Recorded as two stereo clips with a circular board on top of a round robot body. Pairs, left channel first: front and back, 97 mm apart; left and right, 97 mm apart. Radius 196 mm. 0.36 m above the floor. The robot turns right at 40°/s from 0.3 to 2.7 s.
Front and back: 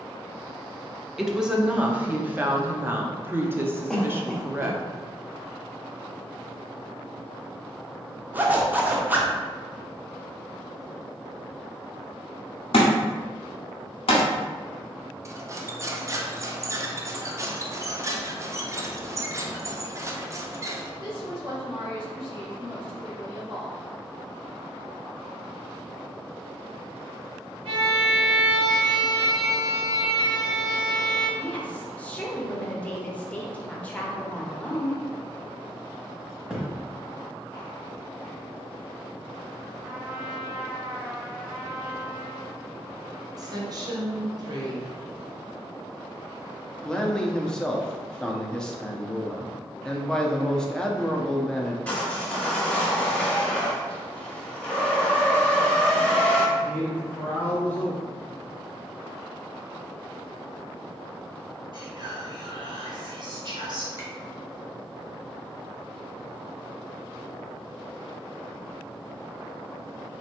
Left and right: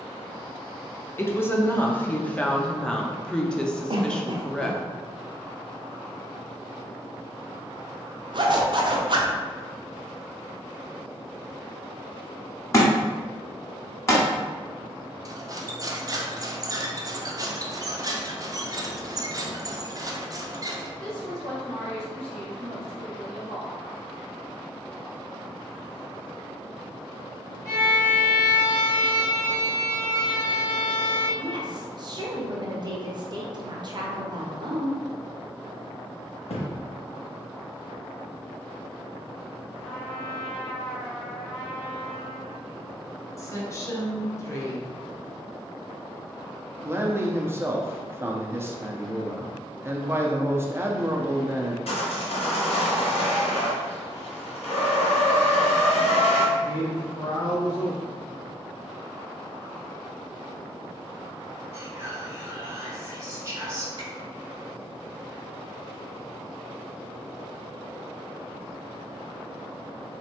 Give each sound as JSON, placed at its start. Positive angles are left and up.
{"t": 1.2, "sound": "a woman speaking", "azimuth_deg": 100, "distance_m": 0.8}
{"t": 3.9, "sound": "a cough", "azimuth_deg": -85, "distance_m": 1.2}
{"t": 8.3, "sound": "a zipper", "azimuth_deg": -110, "distance_m": 0.9}
{"t": 12.7, "sound": "a thud", "azimuth_deg": 30, "distance_m": 0.8}
{"t": 15.2, "sound": "cutlery clinking", "azimuth_deg": -130, "distance_m": 0.8}
{"t": 21.0, "sound": "a woman speaking", "azimuth_deg": 175, "distance_m": 1.8}
{"t": 27.6, "sound": "a violin", "azimuth_deg": 155, "distance_m": 1.9}
{"t": 31.4, "sound": "a woman speaking", "azimuth_deg": -70, "distance_m": 1.2}
{"t": 36.5, "sound": "a thud", "azimuth_deg": 95, "distance_m": 0.7}
{"t": 39.8, "sound": "a trumpet", "azimuth_deg": 105, "distance_m": 0.8}
{"t": 43.4, "sound": "a woman speaking", "azimuth_deg": 145, "distance_m": 1.4}
{"t": 46.8, "sound": "a man speaking", "azimuth_deg": -70, "distance_m": 0.8}
{"t": 51.9, "sound": "sawing", "azimuth_deg": 80, "distance_m": 1.0}
{"t": 56.5, "sound": "a man speaking", "azimuth_deg": 70, "distance_m": 1.2}
{"t": 61.7, "sound": "whispering", "azimuth_deg": -150, "distance_m": 1.7}
{"t": 64.0, "sound": "a finger snap", "azimuth_deg": -120, "distance_m": 1.7}